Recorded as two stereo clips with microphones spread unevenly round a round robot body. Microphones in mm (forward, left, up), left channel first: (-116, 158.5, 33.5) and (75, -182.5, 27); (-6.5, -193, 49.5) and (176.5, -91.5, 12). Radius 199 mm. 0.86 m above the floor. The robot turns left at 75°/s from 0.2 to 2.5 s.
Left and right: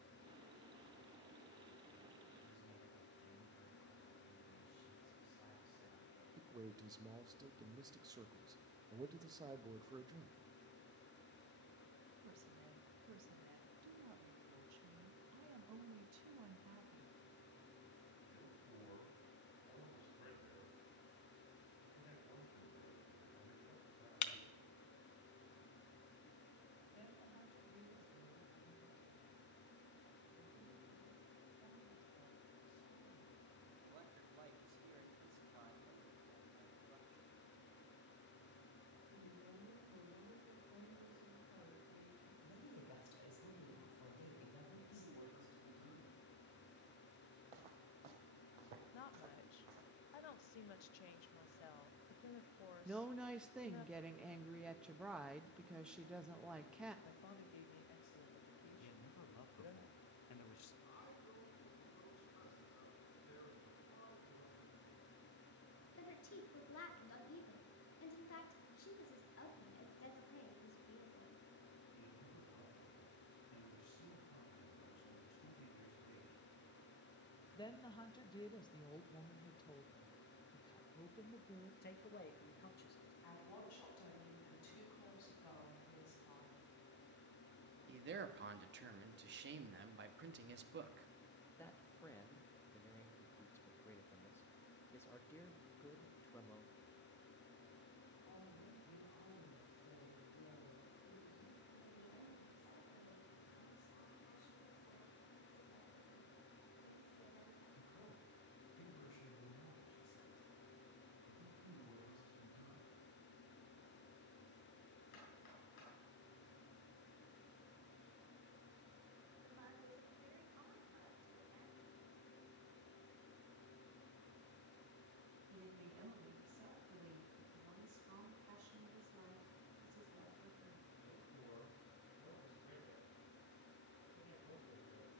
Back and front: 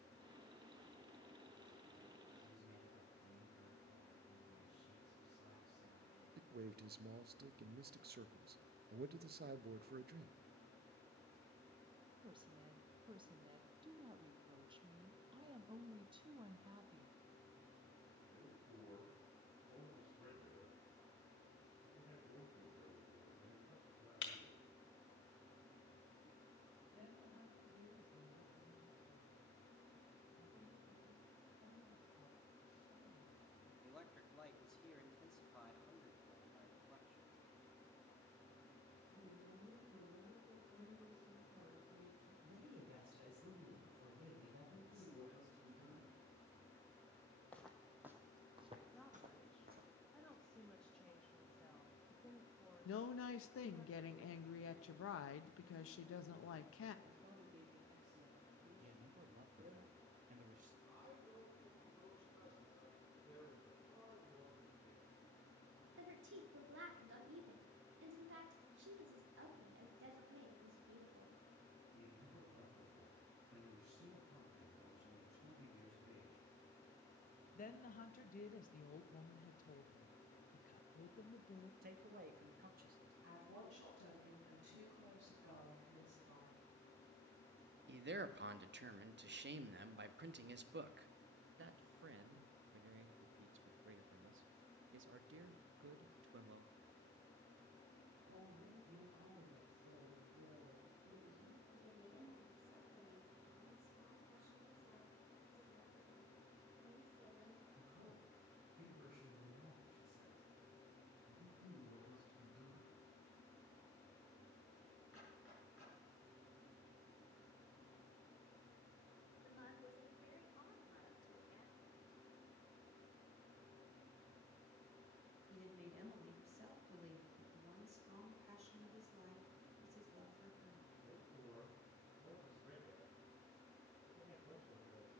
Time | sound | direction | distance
2.4 | a man speaking | 100° left | 6.5 m
6.4 | a man speaking | 20° left | 0.6 m
12.2 | a woman speaking | 35° right | 1.4 m
18.3 | a man speaking | 115° left | 6 m
24.2 | breaking glass | 165° left | 1.0 m
26.9 | a woman speaking | 115° left | 3.5 m
33.8 | a man speaking | 60° right | 2.5 m
39.1 | a woman speaking | 110° left | 3 m
42.4 | a woman speaking | 90° left | 4 m
44.6 | a man speaking | 90° left | 6 m
47.5 | footsteps | 75° right | 2 m
48.9 | a woman speaking | 115° left | 0.7 m
52.9 | a woman speaking | 150° right | 0.6 m
57.0 | a man speaking | 90° left | 0.8 m
58.8 | a man speaking | 75° left | 0.7 m
60.8 | a man speaking | 115° left | 9 m
66.0 | a woman speaking | 60° left | 1.9 m
71.9 | a man speaking | 95° left | 8 m
77.5 | a woman speaking | 170° right | 0.9 m
81.8 | a man speaking | 55° left | 1.2 m
83.2 | a woman speaking | 85° left | 7.5 m
87.9 | a man speaking | 5° left | 1.1 m
91.6 | a man speaking | 35° left | 0.7 m
98.3 | a woman speaking | 75° left | 3 m
101.7 | a woman speaking | 120° left | 6 m
107.8 | a man speaking | 85° left | 3.5 m
111.3 | a man speaking | 105° left | 8 m
115.1 | knocking | 120° left | 8 m
119.4 | a woman speaking | 80° right | 3.5 m
125.5 | a woman speaking | 30° right | 4.5 m
131.0 | a man speaking | 90° left | 7.5 m